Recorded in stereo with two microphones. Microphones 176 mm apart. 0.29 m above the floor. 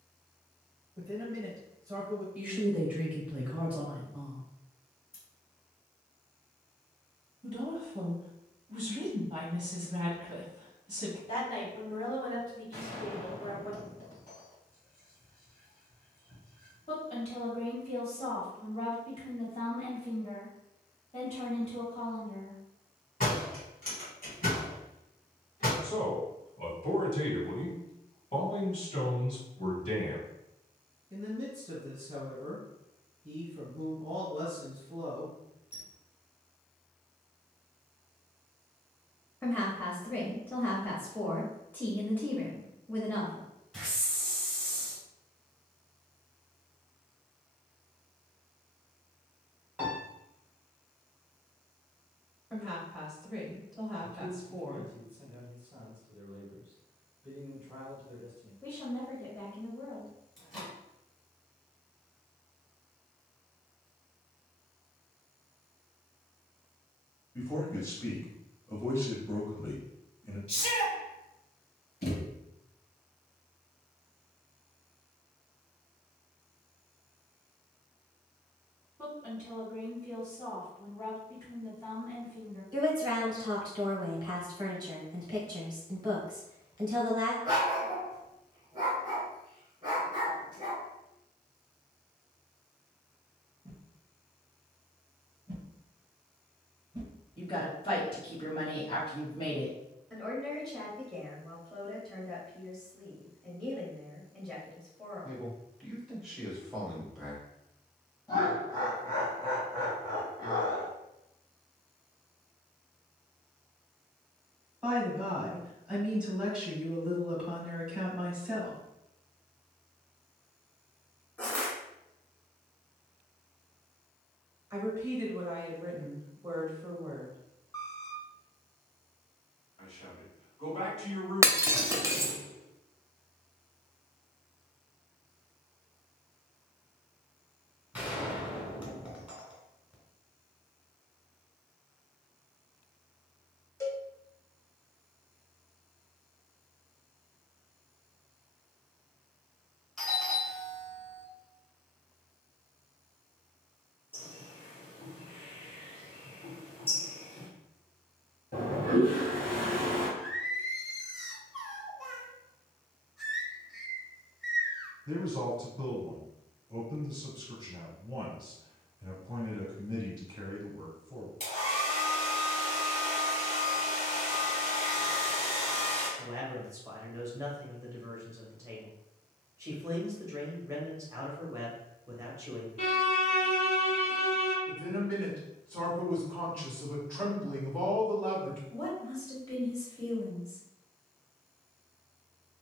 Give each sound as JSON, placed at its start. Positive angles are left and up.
{"t": 1.0, "sound": "a man speaking", "side_deg": -20, "distance_m": 1.3}
{"t": 2.4, "sound": "a woman speaking", "side_deg": -10, "distance_m": 1.2}
{"t": 5.1, "sound": "scissors", "side_deg": 55, "distance_m": 1.7}
{"t": 7.4, "sound": "a woman speaking", "side_deg": -30, "distance_m": 1.4}
{"t": 11.3, "sound": "a woman speaking", "side_deg": 50, "distance_m": 1.6}
{"t": 12.7, "sound": "a gunshot", "side_deg": 45, "distance_m": 2.0}
{"t": 14.7, "sound": "whispering", "side_deg": 10, "distance_m": 1.5}
{"t": 16.9, "sound": "a woman speaking", "side_deg": 40, "distance_m": 1.7}
{"t": 23.2, "sound": "a door slam", "side_deg": 55, "distance_m": 1.6}
{"t": 25.8, "sound": "a man speaking", "side_deg": 50, "distance_m": 1.8}
{"t": 31.1, "sound": "a man speaking", "side_deg": -20, "distance_m": 1.6}
{"t": 35.7, "sound": "a squeak", "side_deg": 40, "distance_m": 1.4}
{"t": 39.4, "sound": "a woman speaking", "side_deg": 10, "distance_m": 0.9}
{"t": 43.7, "sound": "a hiss", "side_deg": 0, "distance_m": 1.3}
{"t": 49.8, "sound": "a piano", "side_deg": -10, "distance_m": 1.6}
{"t": 52.5, "sound": "a woman speaking", "side_deg": 0, "distance_m": 1.3}
{"t": 54.0, "sound": "a man speaking", "side_deg": -10, "distance_m": 1.7}
{"t": 58.6, "sound": "a woman speaking", "side_deg": 15, "distance_m": 1.0}
{"t": 60.4, "sound": "a microwave", "side_deg": 0, "distance_m": 1.6}
{"t": 67.3, "sound": "a man speaking", "side_deg": 15, "distance_m": 1.0}
{"t": 70.5, "sound": "a shout", "side_deg": 35, "distance_m": 1.7}
{"t": 72.0, "sound": "a thud", "side_deg": 65, "distance_m": 1.2}
{"t": 79.0, "sound": "a woman speaking", "side_deg": 20, "distance_m": 1.9}
{"t": 82.7, "sound": "a woman speaking", "side_deg": -25, "distance_m": 1.3}
{"t": 87.5, "sound": "a dog barking", "side_deg": -25, "distance_m": 1.5}
{"t": 93.7, "sound": "a whoosh", "side_deg": -25, "distance_m": 1.6}
{"t": 97.4, "sound": "a woman speaking", "side_deg": 35, "distance_m": 1.8}
{"t": 100.1, "sound": "a woman speaking", "side_deg": 5, "distance_m": 1.0}
{"t": 105.2, "sound": "a man speaking", "side_deg": 0, "distance_m": 1.3}
{"t": 108.3, "sound": "laughter", "side_deg": 25, "distance_m": 1.7}
{"t": 114.8, "sound": "a woman speaking", "side_deg": -5, "distance_m": 1.8}
{"t": 121.4, "sound": "crushing", "side_deg": 10, "distance_m": 1.2}
{"t": 124.7, "sound": "a woman speaking", "side_deg": -15, "distance_m": 1.1}
{"t": 127.7, "sound": "a squeak", "side_deg": 25, "distance_m": 0.8}
{"t": 129.8, "sound": "a man speaking", "side_deg": 40, "distance_m": 1.9}
{"t": 131.4, "sound": "breaking glass", "side_deg": -15, "distance_m": 0.6}
{"t": 137.9, "sound": "a gunshot", "side_deg": -10, "distance_m": 1.1}
{"t": 143.8, "sound": "a cowbell", "side_deg": 15, "distance_m": 0.8}
{"t": 150.0, "sound": "a doorbell", "side_deg": 5, "distance_m": 1.4}
{"t": 154.1, "sound": "a bird", "side_deg": 35, "distance_m": 1.9}
{"t": 158.5, "sound": "a toilet flushing", "side_deg": 55, "distance_m": 1.3}
{"t": 160.2, "sound": "singing", "side_deg": 0, "distance_m": 0.7}
{"t": 165.1, "sound": "a man speaking", "side_deg": -25, "distance_m": 1.3}
{"t": 171.4, "sound": "a hair dryer", "side_deg": 45, "distance_m": 1.6}
{"t": 176.2, "sound": "a man speaking", "side_deg": -20, "distance_m": 1.0}
{"t": 182.8, "sound": "a violin", "side_deg": 45, "distance_m": 0.8}
{"t": 184.7, "sound": "a man speaking", "side_deg": 10, "distance_m": 1.9}
{"t": 188.7, "sound": "a woman speaking", "side_deg": 20, "distance_m": 1.4}